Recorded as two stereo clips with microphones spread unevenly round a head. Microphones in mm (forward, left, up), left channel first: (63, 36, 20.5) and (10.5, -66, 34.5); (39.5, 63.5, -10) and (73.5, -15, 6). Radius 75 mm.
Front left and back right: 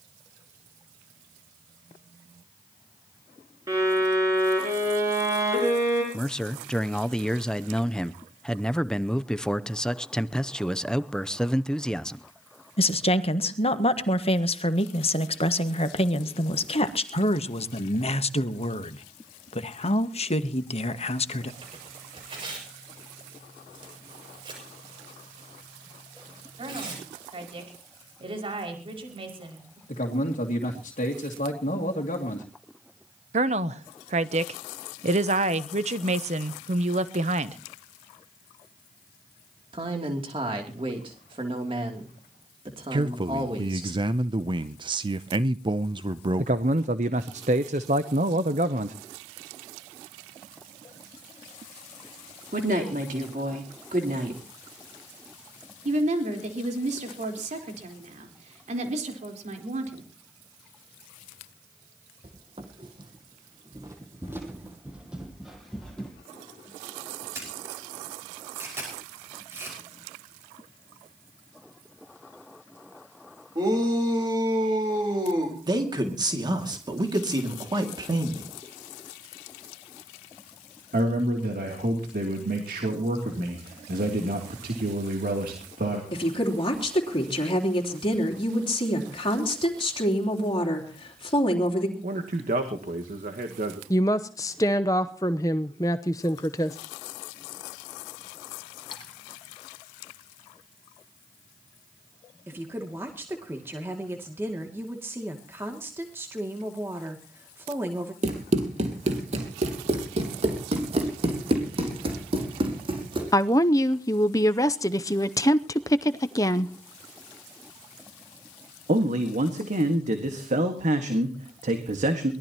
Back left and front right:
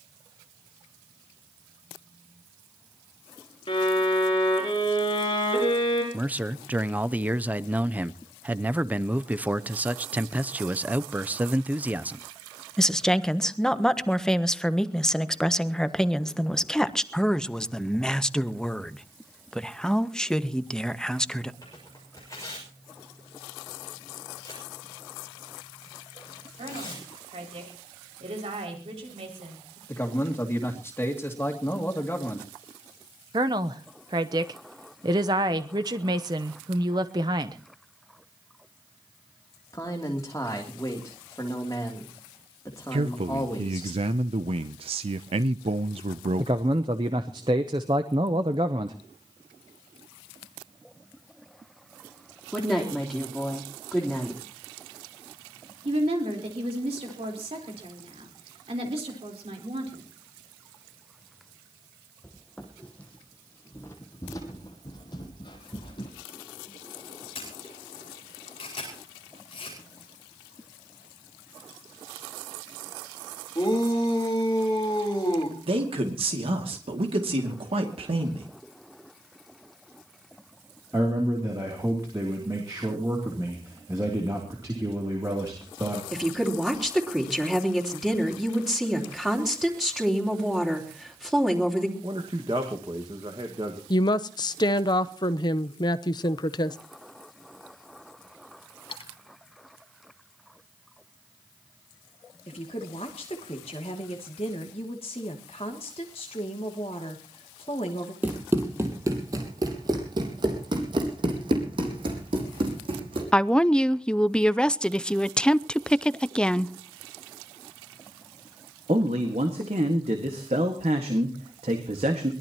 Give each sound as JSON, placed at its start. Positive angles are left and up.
{"t": 3.7, "sound": "a violin", "azimuth_deg": 175, "distance_m": 4.5}
{"t": 6.1, "sound": "a man speaking", "azimuth_deg": -25, "distance_m": 0.6}
{"t": 12.8, "sound": "a woman speaking", "azimuth_deg": 25, "distance_m": 1.3}
{"t": 17.1, "sound": "a man speaking", "azimuth_deg": 30, "distance_m": 1.2}
{"t": 21.6, "sound": "tearing paper", "azimuth_deg": -175, "distance_m": 6.0}
{"t": 26.6, "sound": "a woman speaking", "azimuth_deg": -75, "distance_m": 6.0}
{"t": 29.9, "sound": "a man speaking", "azimuth_deg": 45, "distance_m": 2.5}
{"t": 33.3, "sound": "a woman speaking", "azimuth_deg": -105, "distance_m": 0.8}
{"t": 39.7, "sound": "a man speaking", "azimuth_deg": -175, "distance_m": 3.0}
{"t": 42.9, "sound": "a man speaking", "azimuth_deg": -70, "distance_m": 0.5}
{"t": 46.4, "sound": "a man speaking", "azimuth_deg": -110, "distance_m": 0.8}
{"t": 52.5, "sound": "a woman speaking", "azimuth_deg": -155, "distance_m": 3.5}
{"t": 55.9, "sound": "a woman speaking", "azimuth_deg": -100, "distance_m": 4.0}
{"t": 62.2, "sound": "footsteps", "azimuth_deg": -150, "distance_m": 2.5}
{"t": 67.3, "sound": "a camera shutter", "azimuth_deg": 170, "distance_m": 5.5}
{"t": 73.5, "sound": "a shout", "azimuth_deg": 180, "distance_m": 4.0}
{"t": 75.7, "sound": "a man speaking", "azimuth_deg": -65, "distance_m": 2.5}
{"t": 80.9, "sound": "a man speaking", "azimuth_deg": -135, "distance_m": 3.0}
{"t": 86.1, "sound": "a woman speaking", "azimuth_deg": 15, "distance_m": 3.5}
{"t": 92.0, "sound": "a man speaking", "azimuth_deg": -120, "distance_m": 1.6}
{"t": 93.9, "sound": "a woman speaking", "azimuth_deg": 125, "distance_m": 0.7}
{"t": 98.9, "sound": "a splash", "azimuth_deg": 125, "distance_m": 2.5}
{"t": 102.5, "sound": "a woman speaking", "azimuth_deg": 165, "distance_m": 2.5}
{"t": 108.2, "sound": "running footsteps", "azimuth_deg": -135, "distance_m": 3.0}
{"t": 113.3, "sound": "a woman speaking", "azimuth_deg": 25, "distance_m": 0.5}
{"t": 118.9, "sound": "a man speaking", "azimuth_deg": -100, "distance_m": 1.7}